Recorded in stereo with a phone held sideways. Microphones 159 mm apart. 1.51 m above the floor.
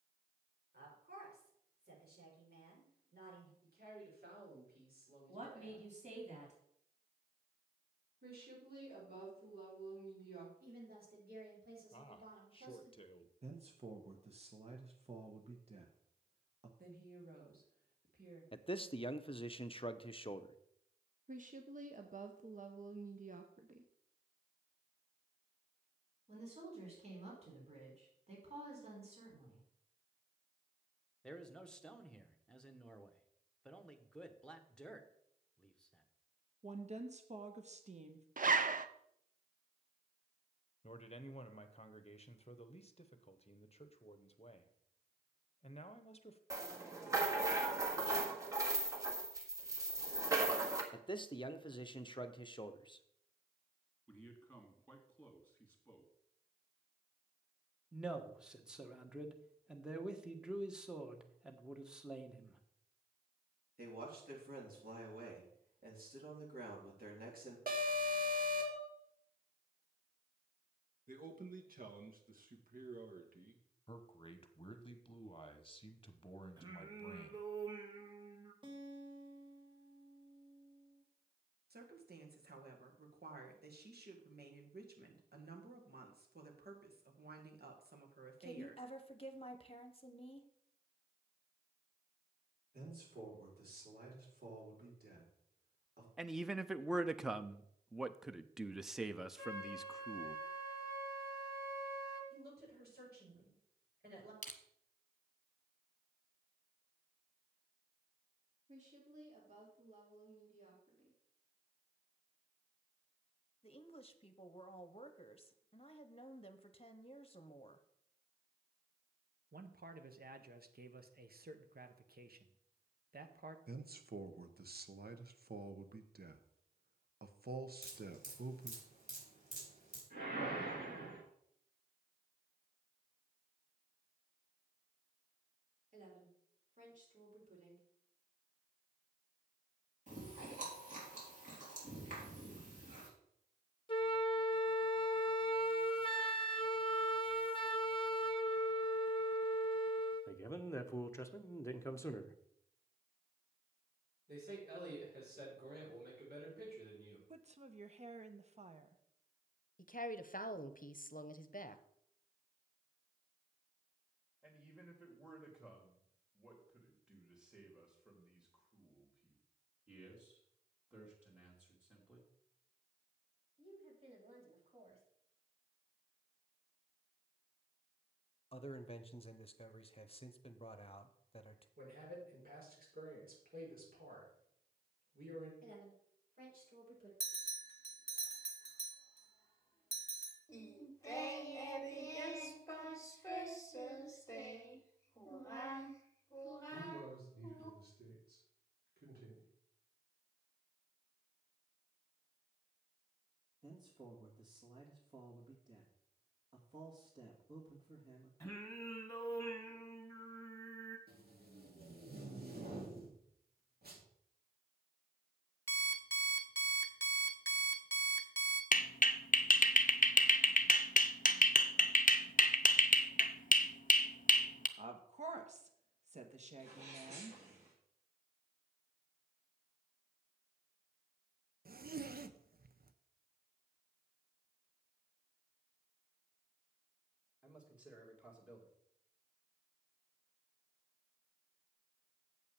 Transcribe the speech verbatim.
"Of course," said the Shaggy Man, nodding. He carried a fowling piece slung to What made you say that? Appreciably above the level of mediocrity. Even the Stygian places ah, at the bottom. Short-tailed. Thenceforward, the slightest fall would be death. Up then he arose. Appeared. At this, the young physician shrugged his shoulder. Appreciably above the level of mediocrity. When the soldiers came up to the bridge, they paused uncertainly. There is no stone here, as in Norway, but only good black dirt, Leif said. One dense fog of steam. Nor did anyone in my congregation throw the least difficulty in the churchwarden's way. And now I must ref- At this, the young physician shrugged his shoulders. When he had come quite close, he spoke. No, said Sir Andred, and therewith he drew his sword and would have slain him. They watched their friends fly away, and stood on the ground with their necks in... They openly challenged the superiority. Her great, weirdly blue eyes seemed to bore into my brain. Circumstances, however, required that she should remain in Richmond a number of months for the purpose of winding up some of her affairs. Can you ever forgive my parents and me? Thenceforward, the slightest fall would be death. Of- and even if it were to come, what could it do to save us from these cruel... He looked at her searchingly, and at last... Appreciably above the level of mediocrity. The English people were all workers, and I had known them for ten years or more. One part of his address gave us a certain gratification. That part... Thenceforward, the slightest fall would be death. A false step open... Eleven. French strawberry pudding. Thank heaven that fool Tressman didn't come sooner. They say Elliot has said Grant will make a better pitcher than you. Put some of your hair in the fire. He carried a fowling piece slung at his back. And even if it were to come, what could it do to save us from these cruel people? Yes, Thurston answered simply. You have been in London, of course. Other inventions and discoveries have since been brought out that are... T- when habit and past experience play this part, we are in... Eleven. French strawberry pudding. Who was the Duke of the States? Continue. Thenceforward, the slightest fall would be death. A false step opened for him. Of course, said the Shaggy Man. I must consider every possibility.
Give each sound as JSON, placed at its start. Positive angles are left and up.
{"t": 0.7, "sound": "a woman speaking", "side_deg": -80, "distance_m": 5.5}
{"t": 3.6, "sound": "a woman speaking", "side_deg": -70, "distance_m": 4.5}
{"t": 5.3, "sound": "a woman speaking", "side_deg": -55, "distance_m": 3.5}
{"t": 8.2, "sound": "a woman speaking", "side_deg": -85, "distance_m": 5.5}
{"t": 10.6, "sound": "a woman speaking", "side_deg": -70, "distance_m": 4.0}
{"t": 11.9, "sound": "a man speaking", "side_deg": 35, "distance_m": 0.9}
{"t": 13.4, "sound": "a man speaking", "side_deg": -40, "distance_m": 0.9}
{"t": 16.8, "sound": "a woman speaking", "side_deg": -65, "distance_m": 2.5}
{"t": 18.5, "sound": "a man speaking", "side_deg": 35, "distance_m": 0.5}
{"t": 21.3, "sound": "a woman speaking", "side_deg": -55, "distance_m": 0.8}
{"t": 26.3, "sound": "a woman speaking", "side_deg": -40, "distance_m": 4.0}
{"t": 31.2, "sound": "a man speaking", "side_deg": 5, "distance_m": 1.0}
{"t": 36.6, "sound": "a woman speaking", "side_deg": -45, "distance_m": 0.8}
{"t": 38.4, "sound": "a zipper", "side_deg": -55, "distance_m": 0.5}
{"t": 40.8, "sound": "a man speaking", "side_deg": 40, "distance_m": 0.8}
{"t": 46.5, "sound": "a rattle", "side_deg": -20, "distance_m": 1.6}
{"t": 50.9, "sound": "a man speaking", "side_deg": 30, "distance_m": 0.7}
{"t": 54.1, "sound": "a man speaking", "side_deg": 10, "distance_m": 2.0}
{"t": 57.9, "sound": "a man speaking", "side_deg": -5, "distance_m": 1.2}
{"t": 63.8, "sound": "a man speaking", "side_deg": -65, "distance_m": 3.5}
{"t": 67.7, "sound": "an alarm", "side_deg": -65, "distance_m": 1.8}
{"t": 71.1, "sound": "a man speaking", "side_deg": -65, "distance_m": 1.6}
{"t": 73.9, "sound": "a man speaking", "side_deg": 30, "distance_m": 1.0}
{"t": 76.6, "sound": "singing", "side_deg": -25, "distance_m": 1.5}
{"t": 78.6, "sound": "a guitar", "side_deg": -35, "distance_m": 1.5}
{"t": 81.7, "sound": "a woman speaking", "side_deg": -85, "distance_m": 1.9}
{"t": 88.4, "sound": "a woman speaking", "side_deg": 40, "distance_m": 1.1}
{"t": 92.7, "sound": "a man speaking", "side_deg": -80, "distance_m": 5.0}
{"t": 96.2, "sound": "a man speaking", "side_deg": -5, "distance_m": 0.5}
{"t": 99.4, "sound": "a flute", "side_deg": -75, "distance_m": 6.5}
{"t": 102.3, "sound": "a woman speaking", "side_deg": -85, "distance_m": 6.5}
{"t": 104.4, "sound": "crushing", "side_deg": 50, "distance_m": 0.9}
{"t": 108.7, "sound": "a woman speaking", "side_deg": -50, "distance_m": 4.0}
{"t": 113.6, "sound": "a woman speaking", "side_deg": 35, "distance_m": 0.8}
{"t": 119.5, "sound": "a man speaking", "side_deg": -75, "distance_m": 1.0}
{"t": 123.7, "sound": "a man speaking", "side_deg": -75, "distance_m": 0.9}
{"t": 127.8, "sound": "dripping", "side_deg": -50, "distance_m": 5.0}
{"t": 130.1, "sound": "a whoosh", "side_deg": -90, "distance_m": 6.0}
{"t": 135.9, "sound": "a woman speaking", "side_deg": -50, "distance_m": 4.0}
{"t": 140.1, "sound": "chewing", "side_deg": -50, "distance_m": 4.0}
{"t": 143.9, "sound": "a flute", "side_deg": 35, "distance_m": 0.7}
{"t": 150.3, "sound": "a man speaking", "side_deg": 20, "distance_m": 0.8}
{"t": 154.3, "sound": "a man speaking", "side_deg": -85, "distance_m": 4.5}
{"t": 157.3, "sound": "a woman speaking", "side_deg": -45, "distance_m": 0.9}
{"t": 159.8, "sound": "a woman speaking", "side_deg": 60, "distance_m": 0.7}
{"t": 164.4, "sound": "a man speaking", "side_deg": -5, "distance_m": 1.9}
{"t": 169.9, "sound": "a man speaking", "side_deg": -10, "distance_m": 2.5}
{"t": 173.6, "sound": "a woman speaking", "side_deg": -40, "distance_m": 4.0}
{"t": 178.5, "sound": "a man speaking", "side_deg": 35, "distance_m": 0.8}
{"t": 181.8, "sound": "a man speaking", "side_deg": -65, "distance_m": 5.0}
{"t": 185.6, "sound": "a woman speaking", "side_deg": -60, "distance_m": 4.5}
{"t": 187.2, "sound": "a bell", "side_deg": 15, "distance_m": 2.5}
{"t": 190.5, "sound": "singing", "side_deg": 20, "distance_m": 1.1}
{"t": 196.7, "sound": "a man speaking", "side_deg": -90, "distance_m": 4.0}
{"t": 203.6, "sound": "a man speaking", "side_deg": -45, "distance_m": 2.0}
{"t": 208.4, "sound": "singing", "side_deg": 15, "distance_m": 1.5}
{"t": 211.1, "sound": "tape being pulled", "side_deg": -80, "distance_m": 2.5}
{"t": 215.7, "sound": "an alarm clock", "side_deg": 15, "distance_m": 1.0}
{"t": 218.7, "sound": "a clap", "side_deg": 60, "distance_m": 0.5}
{"t": 224.8, "sound": "a woman speaking", "side_deg": -45, "distance_m": 1.3}
{"t": 226.6, "sound": "a sneeze", "side_deg": -50, "distance_m": 2.5}
{"t": 231.7, "sound": "a zipper", "side_deg": -70, "distance_m": 0.6}
{"t": 237.4, "sound": "a man speaking", "side_deg": -5, "distance_m": 2.5}